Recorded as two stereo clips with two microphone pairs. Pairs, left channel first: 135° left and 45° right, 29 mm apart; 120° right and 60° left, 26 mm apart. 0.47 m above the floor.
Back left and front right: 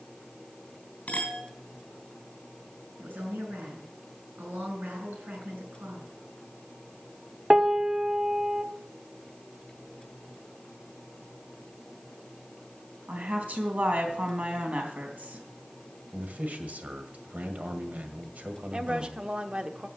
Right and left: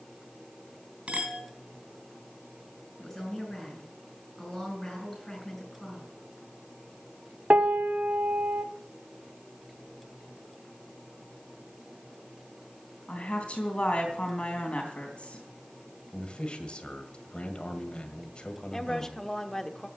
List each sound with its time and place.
1.1 s a clink: 95° left, 2.5 m
3.0 s a woman speaking: 45° right, 6 m
7.5 s a piano: 25° left, 0.6 m
13.1 s a woman speaking: 75° right, 3 m
16.1 s a man speaking: 75° right, 1.9 m
18.7 s a woman speaking: 60° right, 1.0 m